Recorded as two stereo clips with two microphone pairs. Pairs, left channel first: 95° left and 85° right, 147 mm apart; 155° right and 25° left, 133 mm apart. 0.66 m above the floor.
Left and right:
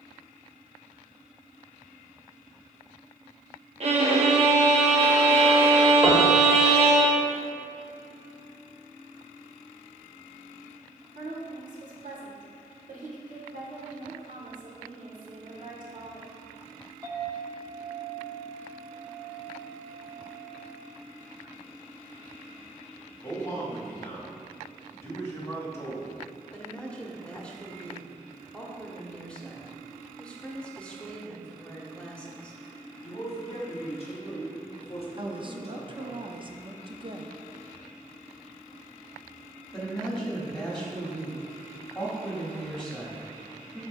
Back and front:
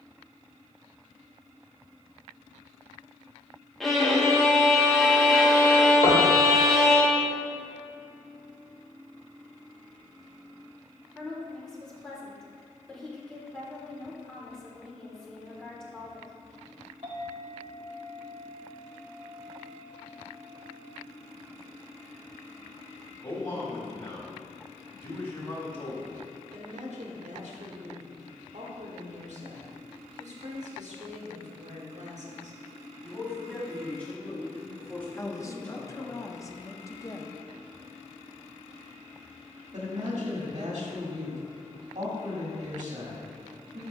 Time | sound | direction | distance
3.8 | a violin | 70° right | 1.2 m
6.0 | knocking | 145° right | 1.7 m
11.2 | a woman speaking | 70° right | 1.8 m
17.0 | a clink | 15° right | 1.4 m
23.2 | a man speaking | 160° left | 1.9 m
26.5 | a woman speaking | 10° left | 1.4 m
33.0 | a man speaking | 130° left | 1.1 m
35.2 | a woman speaking | 105° right | 0.6 m
39.7 | a woman speaking | 10° left | 2 m